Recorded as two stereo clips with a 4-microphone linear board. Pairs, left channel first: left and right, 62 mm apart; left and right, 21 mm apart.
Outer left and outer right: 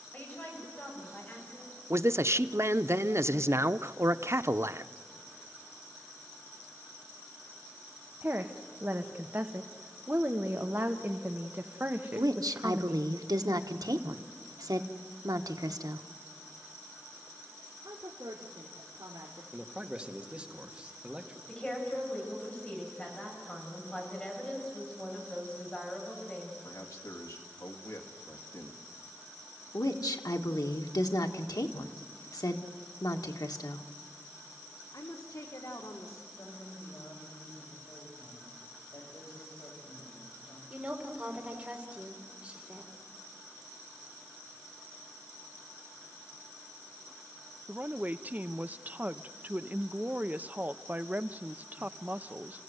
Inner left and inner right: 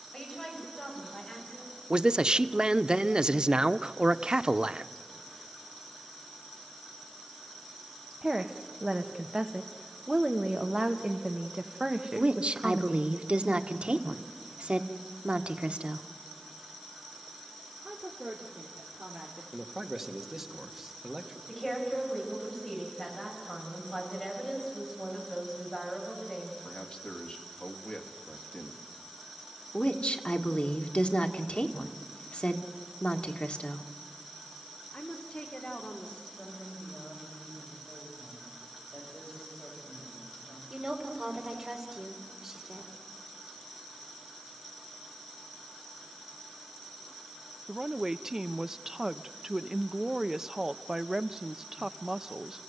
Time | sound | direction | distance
0.1 | a woman speaking | 35° left (ahead or behind) | 7.5 m
1.9 | a man speaking | 45° right (ahead or behind) | 0.6 m
8.2 | a woman speaking | 35° right (ahead or behind) | 1.0 m
12.2 | a woman speaking | 80° right | 1.2 m
17.8 | a woman speaking | 85° right | 3.5 m
19.5 | a man speaking | 15° right (ahead or behind) | 1.6 m
21.5 | a woman speaking | 15° left (ahead or behind) | 7 m
26.6 | a man speaking | 60° left (ahead or behind) | 2.5 m
29.7 | a woman speaking | 80° left | 1.4 m
34.9 | a woman speaking | 85° left | 3 m
36.3 | a woman speaking | 70° left (ahead or behind) | 5 m
40.7 | a woman speaking | 20° right (ahead or behind) | 4 m
47.7 | a woman speaking | 25° right (ahead or behind) | 0.6 m